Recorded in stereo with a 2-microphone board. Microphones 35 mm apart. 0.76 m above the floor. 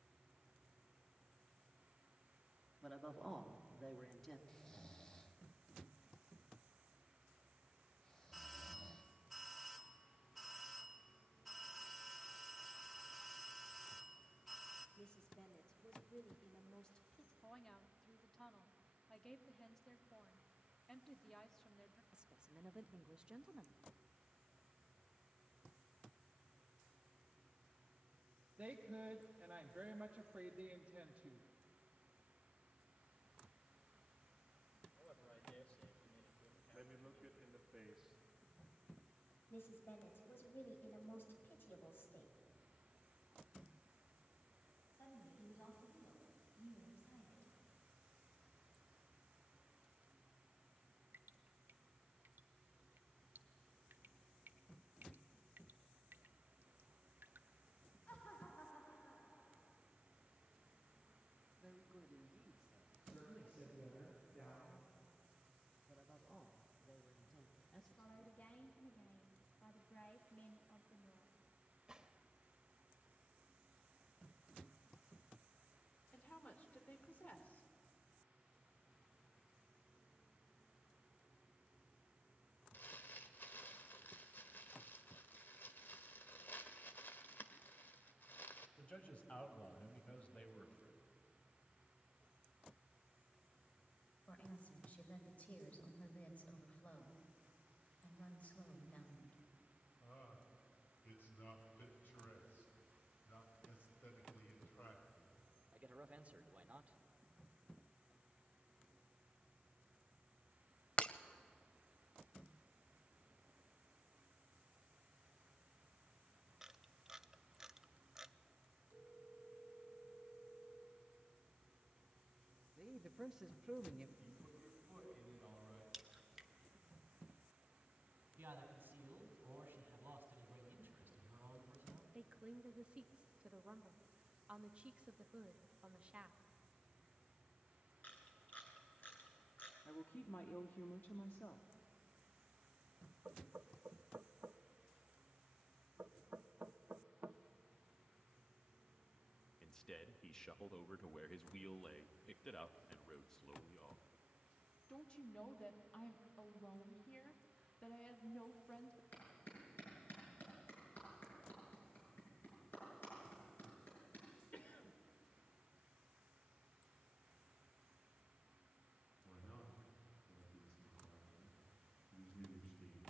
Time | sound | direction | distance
2.8 | a man speaking | 10° left (ahead or behind) | 1.7 m
4.5 | snoring | 20° left (ahead or behind) | 1.0 m
8.3 | a doorbell | centre (ahead or behind) | 1.5 m
15.0 | a woman speaking | 25° left (ahead or behind) | 1.8 m
17.4 | a woman speaking | 10° left (ahead or behind) | 1.1 m
22.1 | a woman speaking | 25° right (ahead or behind) | 0.7 m
28.6 | a woman speaking | 35° right (ahead or behind) | 1.2 m
34.9 | a man speaking | 40° left (ahead or behind) | 2.5 m
36.7 | a man speaking | 10° right (ahead or behind) | 1.5 m
39.5 | a woman speaking | 80° left | 4 m
44.9 | a woman speaking | 80° left | 6.5 m
51.1 | dripping | 80° right | 0.8 m
58.1 | laughter | 55° left (ahead or behind) | 1.6 m
61.6 | a man speaking | 5° right (ahead or behind) | 1.2 m
63.0 | a man speaking | 60° left (ahead or behind) | 8 m
65.9 | a man speaking | 15° left (ahead or behind) | 1.5 m
67.8 | a woman speaking | 50° left (ahead or behind) | 1.5 m
71.9 | a gunshot | 25° right (ahead or behind) | 1.2 m
76.1 | a woman speaking | 50° left (ahead or behind) | 2.5 m
82.7 | crumpling | 75° left (ahead or behind) | 1.1 m
88.8 | a man speaking | 40° left (ahead or behind) | 3.5 m
94.3 | a woman speaking | 40° left (ahead or behind) | 3 m
100.0 | a man speaking | 65° left (ahead or behind) | 5 m
105.7 | a man speaking | 40° right (ahead or behind) | 1.7 m
111.0 | breaking glass | 35° left (ahead or behind) | 0.7 m
116.6 | a camera shutter | 15° right (ahead or behind) | 0.5 m
118.9 | a phone ringing | 80° left | 4 m
122.8 | a man speaking | 10° right (ahead or behind) | 1.1 m
124.2 | a man speaking | 20° left (ahead or behind) | 6.5 m
125.9 | a crack | 10° right (ahead or behind) | 1.2 m
128.4 | a man speaking | 70° right (ahead or behind) | 3 m
132.1 | a woman speaking | 35° right (ahead or behind) | 1.3 m
138.0 | a camera shutter | 45° left (ahead or behind) | 3.5 m
139.8 | a woman speaking | 65° left (ahead or behind) | 1.1 m
143.2 | knocking | 70° right (ahead or behind) | 0.6 m
149.6 | a man speaking | 15° left (ahead or behind) | 0.8 m
154.9 | a woman speaking | 30° left (ahead or behind) | 1.6 m
159.1 | a clap | 70° left (ahead or behind) | 7.5 m
164.5 | a cough | 45° left (ahead or behind) | 2 m
169.2 | a man speaking | 45° left (ahead or behind) | 8 m